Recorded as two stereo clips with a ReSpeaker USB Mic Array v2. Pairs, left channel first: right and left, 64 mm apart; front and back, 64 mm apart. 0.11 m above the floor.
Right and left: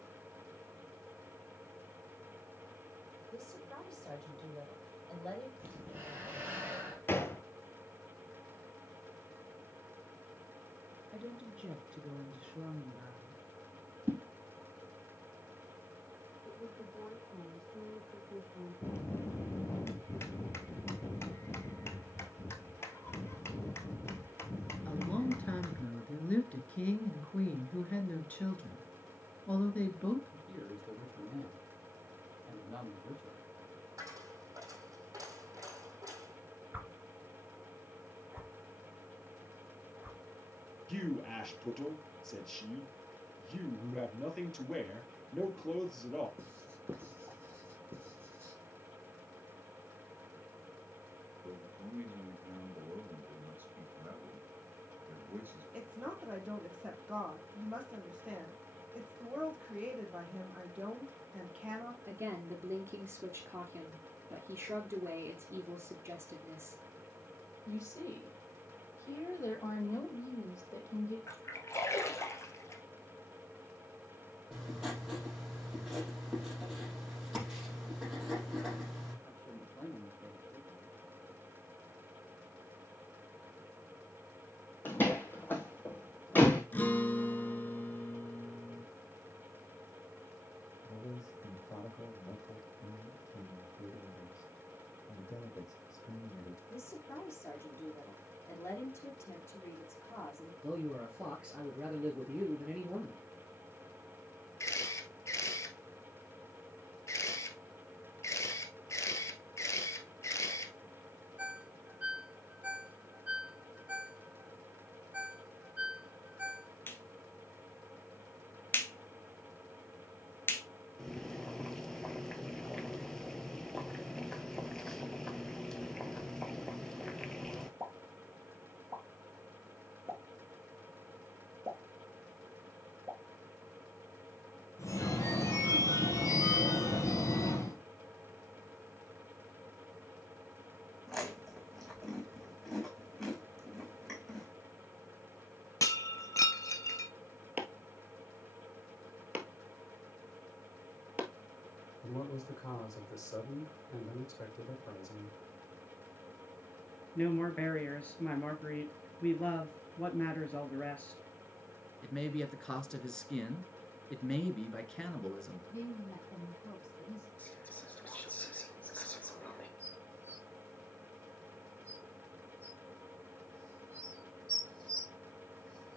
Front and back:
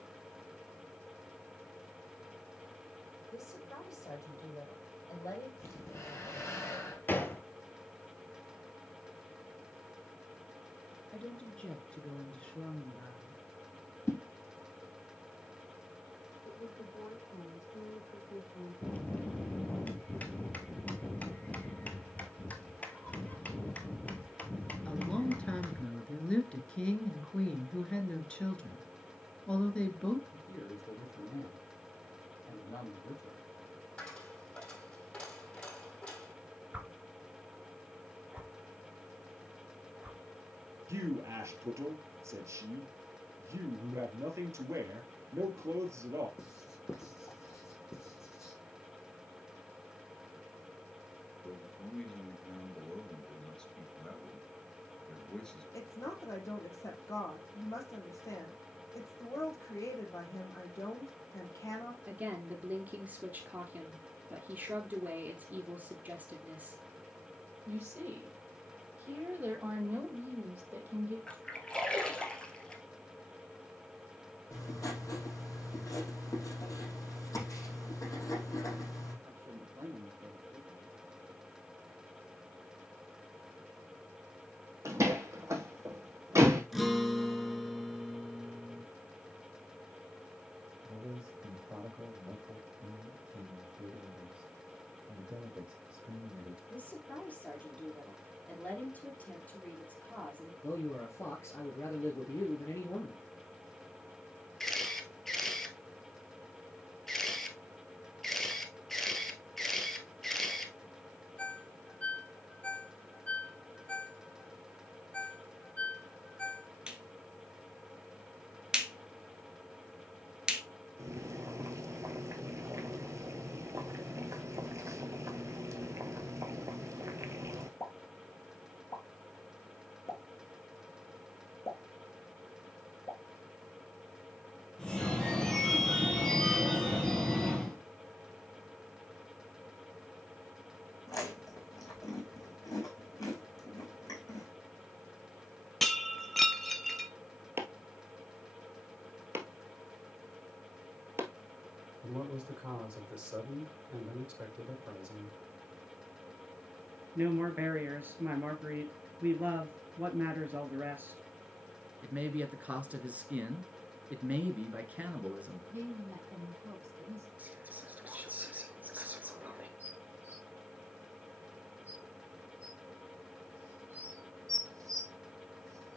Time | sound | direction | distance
3.3 | a woman speaking | 15° right | 3.5 m
5.6 | breathing | 40° left | 2 m
7.1 | a gunshot | 50° right | 1.0 m
11.1 | a woman speaking | 45° left | 1.5 m
14.1 | a whoosh | 45° left | 1.4 m
16.4 | a woman speaking | 5° right | 4 m
18.8 | a bell | 60° right | 1.1 m
24.9 | a woman speaking | 55° right | 1.5 m
30.5 | a man speaking | 10° left | 3 m
34.0 | a dropped coin | 70° left | 2 m
36.7 | a whoosh | 125° left | 2 m
40.9 | a man speaking | 170° right | 2.5 m
46.4 | writing | 40° left | 1.9 m
51.4 | a man speaking | 70° left | 1.7 m
55.7 | a woman speaking | 20° left | 3 m
62.1 | a woman speaking | 125° left | 1.6 m
67.7 | a woman speaking | 125° right | 4 m
71.3 | a splash | 75° right | 1.8 m
74.5 | writing | 10° left | 4.5 m
79.2 | a man speaking | 140° right | 3 m
84.8 | a door slam | 145° right | 2.5 m
86.7 | a guitar | 95° right | 0.8 m
90.8 | a man speaking | 110° right | 4 m
96.7 | a woman speaking | 60° right | 2.5 m
100.6 | a man speaking | 20° left | 2.5 m
104.6 | a camera shutter | 85° right | 1.2 m
111.4 | a ringtone | 45° left | 0.5 m
116.9 | a clap | 110° right | 1.1 m
121.0 | boiling | 170° right | 0.8 m
127.8 | a pop | 35° left | 3.5 m
134.8 | a phone ringing | 80° right | 2 m
141.1 | chewing | 5° right | 4.5 m
145.8 | breaking glass | 85° right | 0.8 m
147.6 | chopping | 145° left | 1.3 m
152.0 | a man speaking | 115° right | 4 m
157.2 | a man speaking | 145° right | 1.8 m
162.0 | a man speaking | 155° right | 1.4 m
165.7 | a woman speaking | 130° right | 4 m
167.4 | whispering | 135° right | 1.4 m
169.8 | dishes clattering | 45° left | 4 m
174.5 | dishes clattering | 170° right | 2.5 m